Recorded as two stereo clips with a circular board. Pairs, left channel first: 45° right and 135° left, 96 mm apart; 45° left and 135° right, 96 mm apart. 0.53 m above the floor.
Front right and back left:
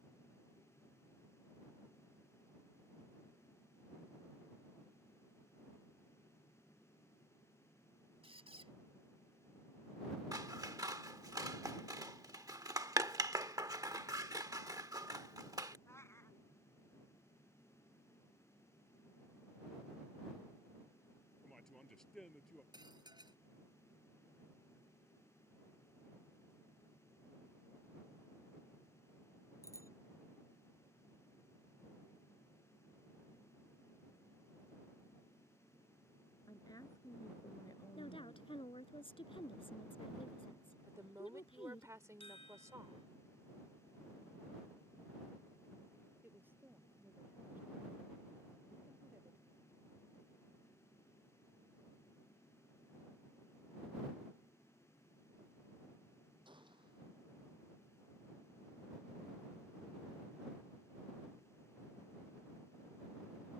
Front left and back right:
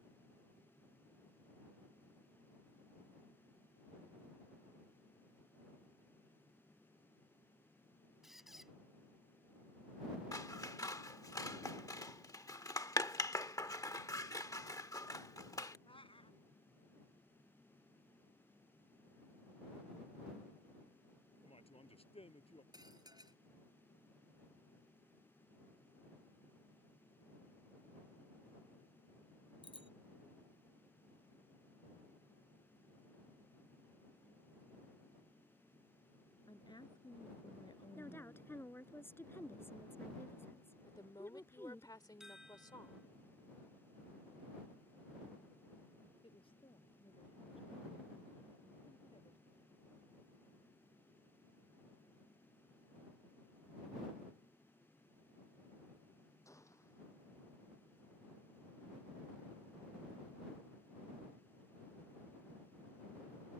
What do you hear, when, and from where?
8.2 s a squeak: 140° left
10.3 s scissors: 95° left
15.9 s a cat meowing: 20° left
21.4 s a man speaking: 40° left
22.7 s dishes clattering: straight behind
29.6 s a bicycle bell: 15° left
36.5 s a woman speaking: 5° left
38.0 s a woman speaking: 20° right
40.9 s a woman speaking: 85° left
42.2 s a chime: 50° right
46.2 s a woman speaking: 65° left
56.5 s a gunshot: 105° left